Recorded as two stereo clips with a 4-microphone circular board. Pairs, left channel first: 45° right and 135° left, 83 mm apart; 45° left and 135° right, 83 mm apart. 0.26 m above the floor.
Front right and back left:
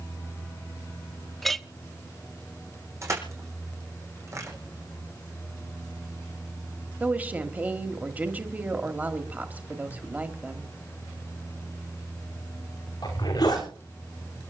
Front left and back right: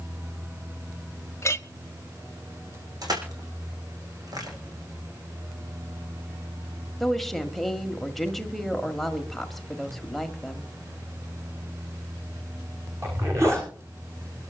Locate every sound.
1.4 s a clink: 40° left, 0.6 m
3.0 s crushing: 175° right, 5.5 m
7.0 s a woman speaking: 125° left, 1.4 m
13.0 s a zipper: 80° right, 5.5 m